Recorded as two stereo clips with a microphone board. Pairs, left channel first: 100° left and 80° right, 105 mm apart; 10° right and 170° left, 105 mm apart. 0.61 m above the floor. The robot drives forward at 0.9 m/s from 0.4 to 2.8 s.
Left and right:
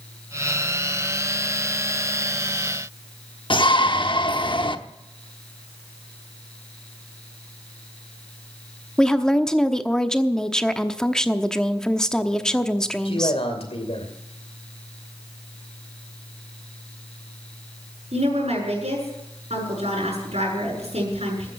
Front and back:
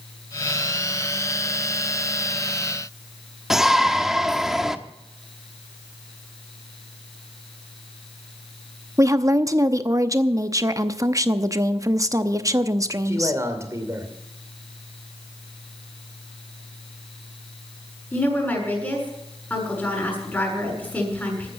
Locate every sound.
3.5 s a shout: 85° left, 1.0 m
9.0 s a woman speaking: straight behind, 0.8 m
13.1 s a man speaking: 110° left, 2.5 m
18.1 s a woman speaking: 85° right, 7 m